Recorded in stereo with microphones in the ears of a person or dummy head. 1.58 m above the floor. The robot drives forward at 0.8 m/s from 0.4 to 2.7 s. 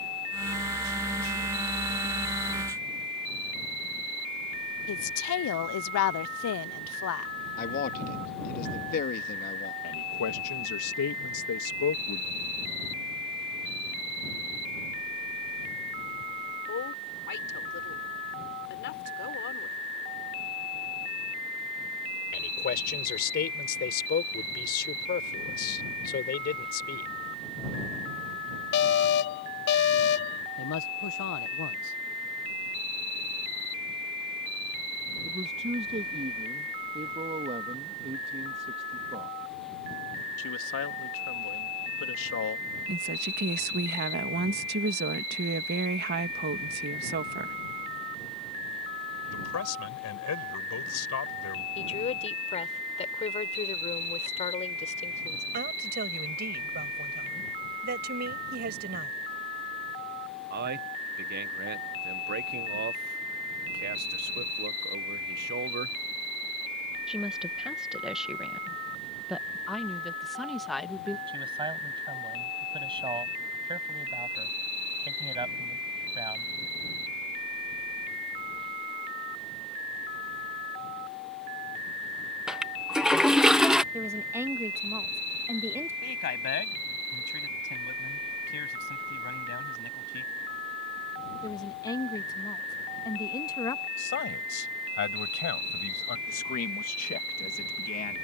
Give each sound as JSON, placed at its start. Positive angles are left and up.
{"t": 4.9, "sound": "a woman speaking", "side_deg": 80}
{"t": 7.6, "sound": "a man speaking", "side_deg": 50}
{"t": 9.8, "sound": "a man speaking", "side_deg": 75}
{"t": 16.7, "sound": "a woman speaking", "side_deg": 50}
{"t": 22.3, "sound": "a man speaking", "side_deg": 55}
{"t": 28.7, "sound": "an alarm", "side_deg": 60}
{"t": 30.6, "sound": "a man speaking", "side_deg": 80}
{"t": 35.2, "sound": "a man speaking", "side_deg": -35}
{"t": 40.4, "sound": "a man speaking", "side_deg": 75}
{"t": 42.9, "sound": "a woman speaking", "side_deg": -55}
{"t": 49.3, "sound": "a man speaking", "side_deg": 85}
{"t": 51.8, "sound": "a woman speaking", "side_deg": 25}
{"t": 55.5, "sound": "a woman speaking", "side_deg": -50}
{"t": 60.5, "sound": "a man speaking", "side_deg": -50}
{"t": 67.1, "sound": "a woman speaking", "side_deg": -5}
{"t": 69.7, "sound": "a woman speaking", "side_deg": -5}
{"t": 71.3, "sound": "a man speaking", "side_deg": -25}
{"t": 82.5, "sound": "a toilet flushing", "side_deg": -5}
{"t": 83.9, "sound": "a woman speaking", "side_deg": -15}
{"t": 86.0, "sound": "a man speaking", "side_deg": 50}
{"t": 91.4, "sound": "a woman speaking", "side_deg": 15}
{"t": 94.0, "sound": "a man speaking", "side_deg": 50}
{"t": 96.3, "sound": "a man speaking", "side_deg": 40}